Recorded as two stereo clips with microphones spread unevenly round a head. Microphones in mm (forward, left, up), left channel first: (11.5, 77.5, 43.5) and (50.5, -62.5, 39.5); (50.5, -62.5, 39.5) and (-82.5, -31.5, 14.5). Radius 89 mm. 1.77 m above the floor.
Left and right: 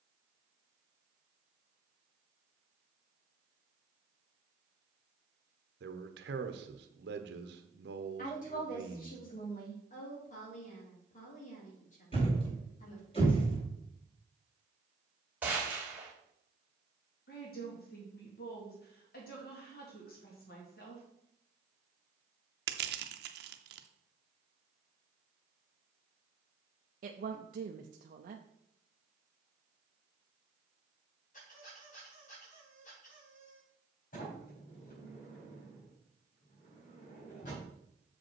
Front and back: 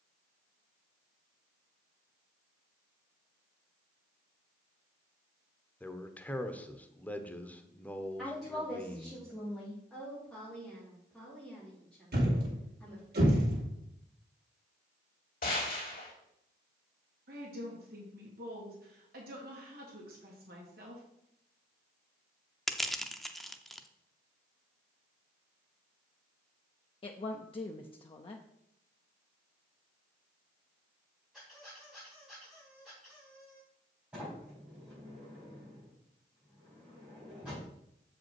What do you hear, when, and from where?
5.8 s a man speaking: 85° right, 0.8 m
8.2 s a woman speaking: 75° left, 3.5 m
9.9 s a woman speaking: 70° left, 3 m
12.1 s a thud: 160° left, 2 m
15.4 s a gunshot: 5° left, 2.5 m
17.3 s a woman speaking: 140° left, 2.0 m
22.7 s crushing: 100° right, 0.6 m
27.0 s a woman speaking: 50° right, 0.5 m
31.3 s a squeak: 75° left, 3.5 m
34.1 s a sliding door: 80° left, 4 m